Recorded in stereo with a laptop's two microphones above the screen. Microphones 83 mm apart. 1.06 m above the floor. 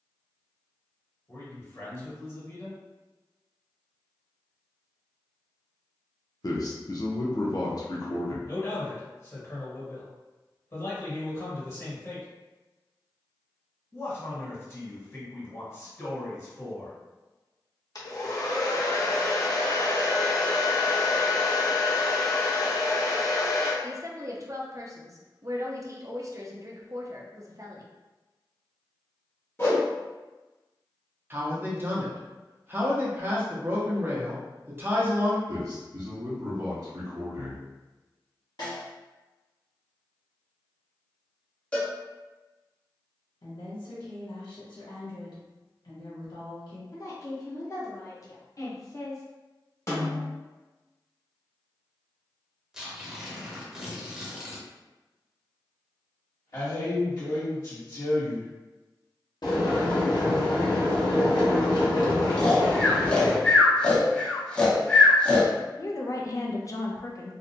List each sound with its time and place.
1.3 s a man speaking: 30° left (ahead or behind), 1.5 m
6.4 s a man speaking: 50° left (ahead or behind), 0.6 m
8.5 s a man speaking: 45° left (ahead or behind), 1.6 m
13.9 s a man speaking: 40° left (ahead or behind), 1.6 m
17.9 s a hair dryer: 45° left (ahead or behind), 0.7 m
23.8 s a woman speaking: 40° right (ahead or behind), 0.5 m
29.6 s a whoosh: 30° left (ahead or behind), 1.2 m
31.3 s a man speaking: 25° right (ahead or behind), 0.7 m
35.5 s a man speaking: 45° right (ahead or behind), 1.2 m
38.6 s a snare drum: 60° left (ahead or behind), 1.0 m
41.7 s a cowbell: 15° left (ahead or behind), 0.7 m
43.4 s a woman speaking: 80° left, 1.2 m
46.9 s a woman speaking: 45° left (ahead or behind), 0.7 m
49.9 s a snare drum: 35° left (ahead or behind), 0.8 m
52.7 s tearing paper: 10° right (ahead or behind), 0.8 m
56.5 s a man speaking: 55° left (ahead or behind), 1.4 m
59.4 s boiling: 60° left (ahead or behind), 0.8 m
62.4 s snoring: 15° left (ahead or behind), 0.9 m
65.8 s a woman speaking: 40° left (ahead or behind), 0.6 m